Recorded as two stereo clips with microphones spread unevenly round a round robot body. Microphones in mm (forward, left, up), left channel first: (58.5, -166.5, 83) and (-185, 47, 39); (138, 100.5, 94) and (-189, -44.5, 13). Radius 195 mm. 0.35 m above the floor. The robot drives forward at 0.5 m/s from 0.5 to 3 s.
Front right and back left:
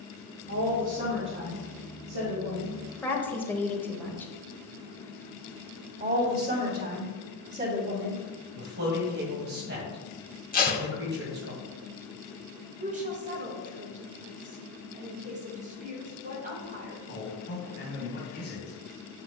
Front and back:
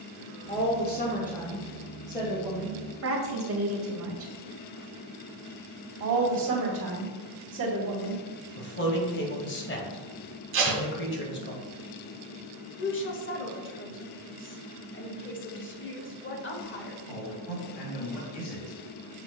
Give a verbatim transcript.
All the summertime, said the woman. Perhaps he's been eating too much. All the summertime, said the woman. The floating table is set, and the creature is gone. Who shall settle the trade disputes? And in case of disputes, what umpire? Oh, look, and then what is it?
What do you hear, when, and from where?
0.5 s a woman speaking: 85° left, 2 m; by 2.8 s 120° left, 2.5 m
3.0 s a woman speaking: 130° right, 1.8 m
6.0 s a woman speaking: 170° right, 2 m
8.6 s a man speaking: 85° left, 2 m
10.5 s tape being pulled: 105° right, 1.8 m
12.8 s a woman speaking: 85° left, 1.7 m
17.1 s a man speaking: 10° left, 2.5 m